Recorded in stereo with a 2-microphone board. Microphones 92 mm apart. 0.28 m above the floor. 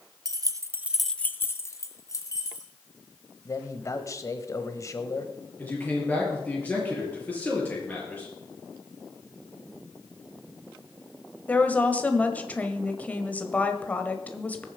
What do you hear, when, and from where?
0.2 s keys jangling: 45° right (ahead or behind), 1.0 m; by 2.7 s 40° left (ahead or behind), 2.5 m
3.5 s a man speaking: 35° left (ahead or behind), 1.2 m
5.6 s a man speaking: 15° left (ahead or behind), 5.5 m
11.5 s a woman speaking: 15° left (ahead or behind), 1.2 m